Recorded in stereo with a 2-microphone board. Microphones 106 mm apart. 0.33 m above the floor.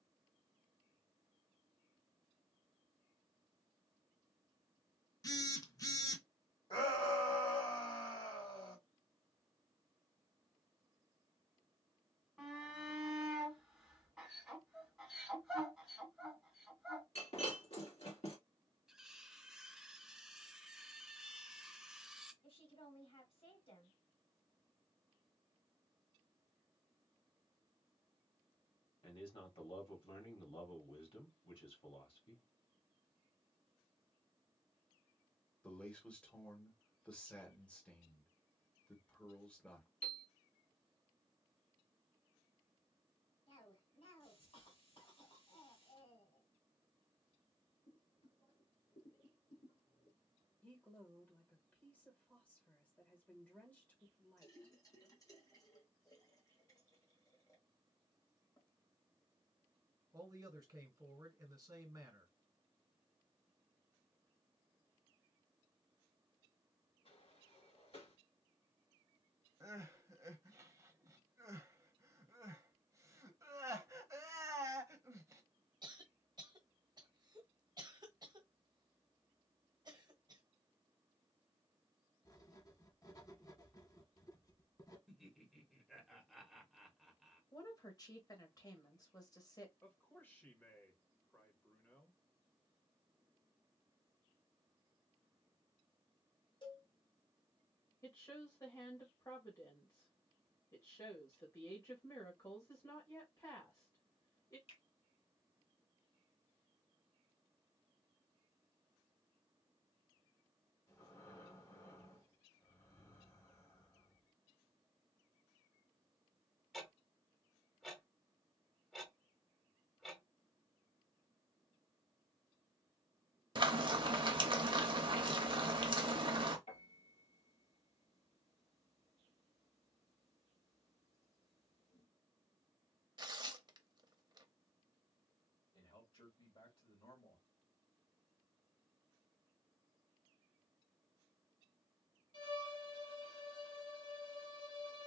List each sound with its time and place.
5.2 s a phone buzzing: 35° left (ahead or behind), 0.6 m
6.7 s a shout: 55° left (ahead or behind), 3 m
12.4 s a shout: 5° right (ahead or behind), 1.8 m
17.1 s breaking glass: 80° left, 2 m
18.9 s cutlery clinking: 5° right (ahead or behind), 0.5 m
22.4 s a woman speaking: 60° left (ahead or behind), 2.0 m
29.0 s a man speaking: 55° left (ahead or behind), 1.8 m
35.6 s a man speaking: 10° left (ahead or behind), 1.3 m
40.0 s a piano: 70° left (ahead or behind), 1.1 m
43.5 s a cough: 65° left (ahead or behind), 2.5 m
47.9 s boiling: 75° left (ahead or behind), 2 m
50.6 s a woman speaking: 15° left (ahead or behind), 1.5 m
54.4 s a splash: 35° left (ahead or behind), 1.6 m
60.1 s a man speaking: 35° right (ahead or behind), 1.7 m
67.0 s a sliding door: 70° left (ahead or behind), 2 m
69.6 s crying: 30° right (ahead or behind), 0.6 m
75.8 s a cough: 40° right (ahead or behind), 1.3 m
82.2 s writing: 35° left (ahead or behind), 1.1 m
85.1 s laughter: centre (ahead or behind), 1.0 m
87.5 s a woman speaking: 35° left (ahead or behind), 1.3 m
89.8 s a man speaking: 20° left (ahead or behind), 1.2 m
96.6 s a cowbell: 50° left (ahead or behind), 2.0 m
98.0 s a woman speaking: 35° left (ahead or behind), 1.3 m
104.7 s a finger snap: 70° left (ahead or behind), 2.5 m
110.9 s breathing: 30° left (ahead or behind), 1.3 m
116.7 s ticking: centre (ahead or behind), 1.3 m
123.5 s frying: 50° right (ahead or behind), 0.6 m
126.7 s a piano: 85° left, 1.9 m
133.2 s tearing paper: 40° right (ahead or behind), 0.6 m
135.7 s a man speaking: 50° left (ahead or behind), 2.5 m
142.3 s a violin: 50° left (ahead or behind), 1.5 m